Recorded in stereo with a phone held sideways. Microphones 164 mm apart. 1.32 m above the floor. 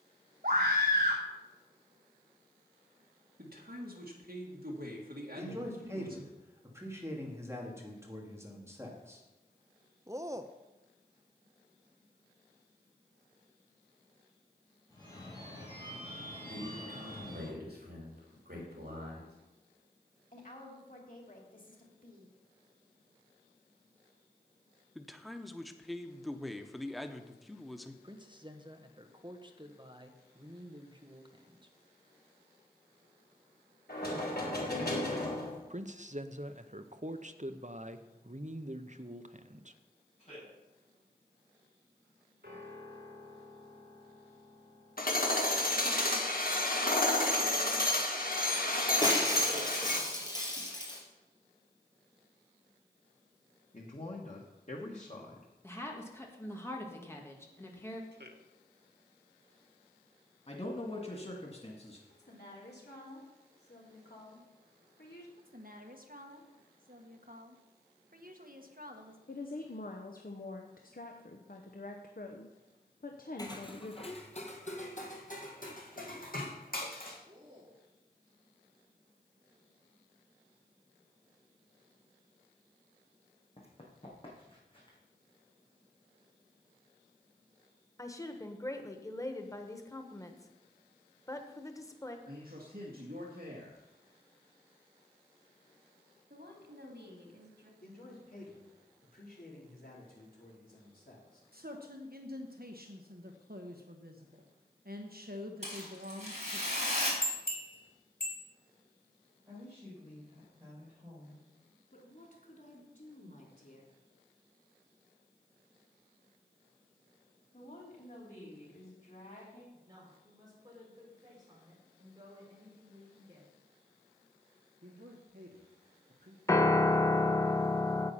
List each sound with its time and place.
0.4 s a scream: 65° right (ahead or behind), 1.1 m
3.4 s a man speaking: 70° right (ahead or behind), 1.7 m
5.4 s a man speaking: 15° right (ahead or behind), 2.5 m
10.1 s a man speaking: 20° right (ahead or behind), 0.5 m
14.9 s a phone ringing: 25° left (ahead or behind), 6.5 m
16.5 s a man speaking: 75° right (ahead or behind), 3 m
20.3 s a woman speaking: 55° left (ahead or behind), 2.5 m
24.9 s a man speaking: centre (ahead or behind), 0.8 m
28.0 s a man speaking: 30° right (ahead or behind), 1.2 m
33.9 s knocking: 80° left, 3 m
35.7 s a man speaking: 50° right (ahead or behind), 0.6 m
40.2 s a man speaking: 45° left (ahead or behind), 6.5 m
42.4 s a piano: 75° right (ahead or behind), 4.5 m
45.0 s hammering: 60° left (ahead or behind), 1.5 m
49.0 s breaking glass: 25° left (ahead or behind), 3.5 m
53.7 s a man speaking: 45° left (ahead or behind), 1.2 m
55.6 s a woman speaking: 15° left (ahead or behind), 1.8 m
58.1 s a man speaking: 80° right, 1.2 m
60.5 s a man speaking: 40° left (ahead or behind), 2 m
62.1 s a woman speaking: 85° left, 3.5 m
65.4 s a woman speaking: 60° right (ahead or behind), 1.4 m
69.3 s a woman speaking: 60° left (ahead or behind), 0.8 m
73.4 s footsteps: 25° left (ahead or behind), 1.4 m; by 77.1 s 65° left (ahead or behind), 3.5 m
77.2 s a man speaking: 30° right (ahead or behind), 2.5 m
83.6 s running footsteps: 40° left (ahead or behind), 3 m; by 85.0 s 30° left (ahead or behind), 4 m
88.0 s a woman speaking: 20° left (ahead or behind), 1.1 m
92.3 s a man speaking: 65° right (ahead or behind), 1.7 m
96.3 s a woman speaking: 90° right, 2.5 m
97.8 s a man speaking: 65° left (ahead or behind), 4 m
101.5 s a man speaking: 65° right (ahead or behind), 0.9 m
105.6 s a rattle: 40° right (ahead or behind), 4 m
107.2 s a bell: 65° left (ahead or behind), 4 m
109.5 s a woman speaking: 15° right (ahead or behind), 4.5 m
111.9 s a woman speaking: 55° left (ahead or behind), 3.5 m
117.5 s a woman speaking: 60° left (ahead or behind), 4 m
119.7 s a woman speaking: 25° right (ahead or behind), 5 m
124.8 s a man speaking: 75° right (ahead or behind), 1.1 m
126.5 s a piano: 20° left (ahead or behind), 0.5 m